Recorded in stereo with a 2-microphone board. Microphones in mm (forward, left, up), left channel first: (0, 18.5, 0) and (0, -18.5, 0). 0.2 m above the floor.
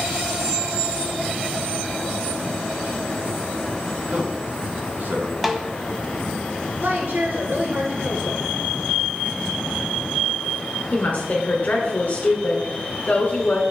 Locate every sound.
4.1 s a man speaking: 60° right (ahead or behind), 2 m
5.4 s a snare drum: centre (ahead or behind), 1.0 m
6.8 s a woman speaking: 65° right (ahead or behind), 3 m
10.9 s a woman speaking: 55° left (ahead or behind), 2.0 m